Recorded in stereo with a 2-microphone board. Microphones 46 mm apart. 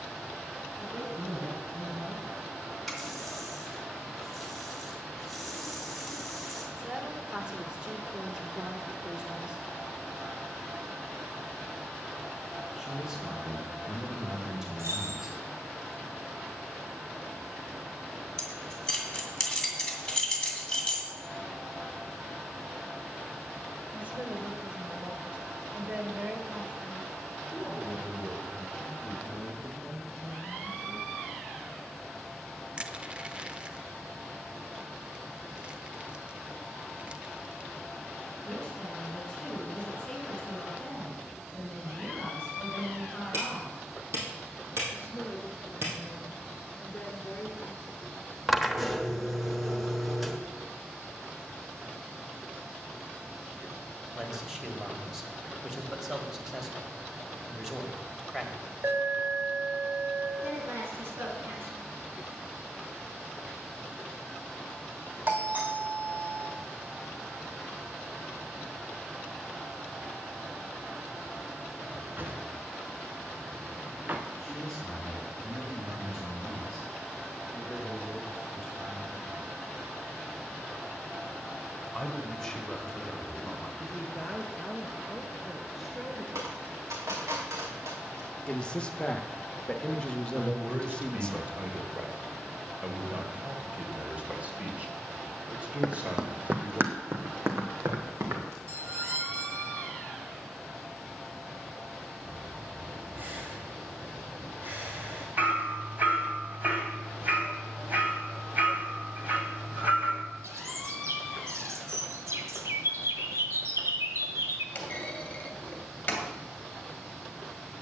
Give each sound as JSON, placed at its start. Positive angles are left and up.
{"t": 0.8, "sound": "a man speaking", "side_deg": -65, "distance_m": 4.0}
{"t": 2.9, "sound": "a running tap", "side_deg": 5, "distance_m": 2.5}
{"t": 6.8, "sound": "a woman speaking", "side_deg": -20, "distance_m": 1.0}
{"t": 12.8, "sound": "a man speaking", "side_deg": -10, "distance_m": 1.7}
{"t": 14.8, "sound": "keys jangling", "side_deg": -85, "distance_m": 7.5}
{"t": 18.4, "sound": "keys jangling", "side_deg": 15, "distance_m": 2.5}
{"t": 23.9, "sound": "a woman speaking", "side_deg": -35, "distance_m": 1.7}
{"t": 27.5, "sound": "a man speaking", "side_deg": 20, "distance_m": 4.5}
{"t": 32.8, "sound": "crushing", "side_deg": -20, "distance_m": 0.6}
{"t": 38.4, "sound": "a woman speaking", "side_deg": 20, "distance_m": 4.5}
{"t": 43.3, "sound": "hammering", "side_deg": -55, "distance_m": 3.5}
{"t": 44.9, "sound": "a woman speaking", "side_deg": 30, "distance_m": 1.3}
{"t": 48.5, "sound": "a drill", "side_deg": 0, "distance_m": 1.1}
{"t": 54.1, "sound": "a man speaking", "side_deg": -5, "distance_m": 1.7}
{"t": 58.8, "sound": "an alarm", "side_deg": -55, "distance_m": 3.0}
{"t": 60.4, "sound": "a woman speaking", "side_deg": -55, "distance_m": 4.0}
{"t": 65.3, "sound": "a doorbell", "side_deg": -40, "distance_m": 2.0}
{"t": 71.8, "sound": "a drawer", "side_deg": -45, "distance_m": 1.1}
{"t": 74.4, "sound": "a man speaking", "side_deg": 0, "distance_m": 4.5}
{"t": 77.5, "sound": "a man speaking", "side_deg": 10, "distance_m": 1.6}
{"t": 81.9, "sound": "a man speaking", "side_deg": 10, "distance_m": 1.7}
{"t": 83.8, "sound": "a woman speaking", "side_deg": 0, "distance_m": 1.0}
{"t": 86.3, "sound": "a dropped coin", "side_deg": -80, "distance_m": 3.0}
{"t": 88.5, "sound": "a man speaking", "side_deg": 25, "distance_m": 0.8}
{"t": 90.3, "sound": "a man speaking", "side_deg": -30, "distance_m": 1.8}
{"t": 95.8, "sound": "running footsteps", "side_deg": 5, "distance_m": 1.0}
{"t": 98.7, "sound": "a doorbell", "side_deg": -70, "distance_m": 6.0}
{"t": 102.2, "sound": "breathing", "side_deg": -45, "distance_m": 2.5}
{"t": 105.4, "sound": "hammering", "side_deg": -40, "distance_m": 2.5}
{"t": 110.4, "sound": "a bird", "side_deg": -75, "distance_m": 0.9}
{"t": 114.8, "sound": "a clunk", "side_deg": 35, "distance_m": 2.0}